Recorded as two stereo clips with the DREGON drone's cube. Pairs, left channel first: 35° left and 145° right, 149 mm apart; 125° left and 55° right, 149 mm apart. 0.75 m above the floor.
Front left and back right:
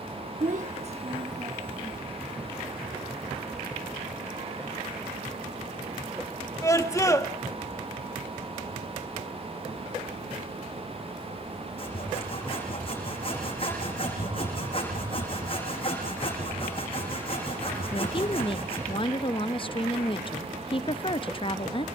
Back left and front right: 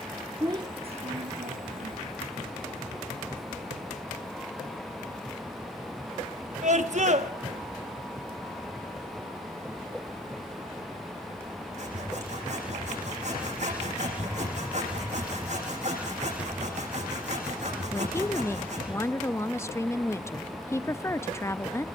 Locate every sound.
0.4 s a child speaking: 120° right, 0.9 m; by 2.0 s 60° right, 1.0 m
6.6 s a scream: 30° right, 1.1 m
11.8 s sawing: 15° right, 9 m
17.9 s a woman speaking: 60° left, 0.6 m